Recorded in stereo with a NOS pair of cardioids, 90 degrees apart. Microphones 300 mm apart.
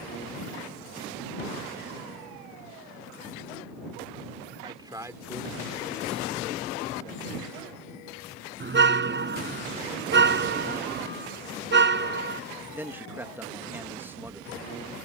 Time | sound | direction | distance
4.6 | a man speaking | 15° right | ?
8.6 | a car horn | 35° right | ?
12.7 | a man speaking | 5° right | ?